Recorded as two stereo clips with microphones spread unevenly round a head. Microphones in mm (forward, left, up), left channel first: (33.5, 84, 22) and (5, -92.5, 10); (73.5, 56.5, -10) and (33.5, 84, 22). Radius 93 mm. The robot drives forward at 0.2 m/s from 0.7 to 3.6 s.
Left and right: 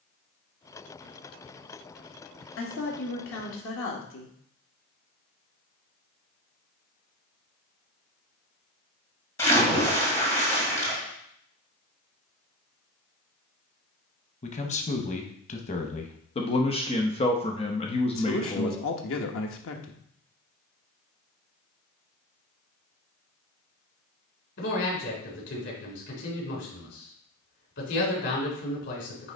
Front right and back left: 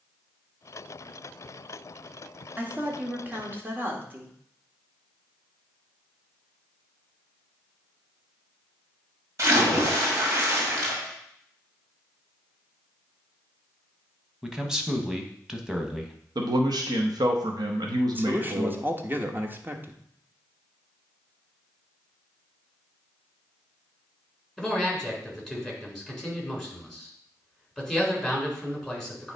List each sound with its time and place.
2.6 s a woman speaking: 70° left, 1.9 m; by 4.4 s 80° left, 1.9 m
9.4 s a splash: 160° left, 1.9 m
14.4 s a man speaking: 35° left, 1.3 m
16.4 s a man speaking: 140° left, 0.9 m
18.1 s a man speaking: 80° left, 1.2 m
24.6 s a man speaking: 55° left, 3.5 m